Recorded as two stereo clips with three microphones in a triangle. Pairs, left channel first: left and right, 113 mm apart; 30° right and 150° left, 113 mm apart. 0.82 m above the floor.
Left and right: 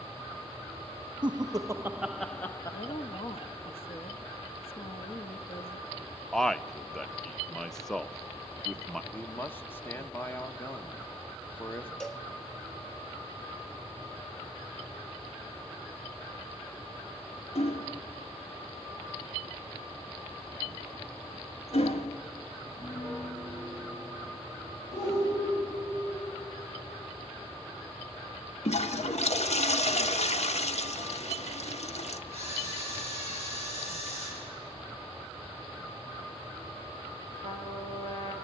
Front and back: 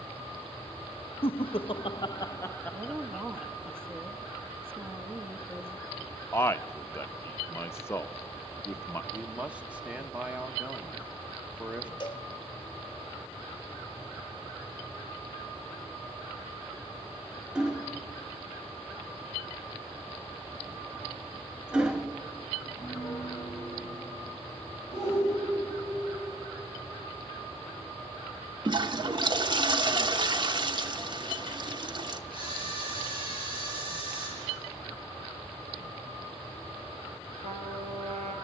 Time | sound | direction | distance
1.2 | laughter | 50° right | 0.7 m
2.7 | a woman speaking | 85° left | 1.0 m
6.3 | a man speaking | 10° left | 0.5 m
9.1 | a man speaking | 95° left | 0.9 m
12.0 | a cowbell | 5° left | 0.7 m
17.6 | hammering | 70° left | 1.1 m
22.6 | a piano | 75° left | 9 m
24.9 | a shout | 70° left | 4.5 m
28.6 | a toilet flushing | 105° left | 1.1 m
32.3 | a camera shutter | 105° left | 9 m
37.4 | a trumpet | 140° left | 3 m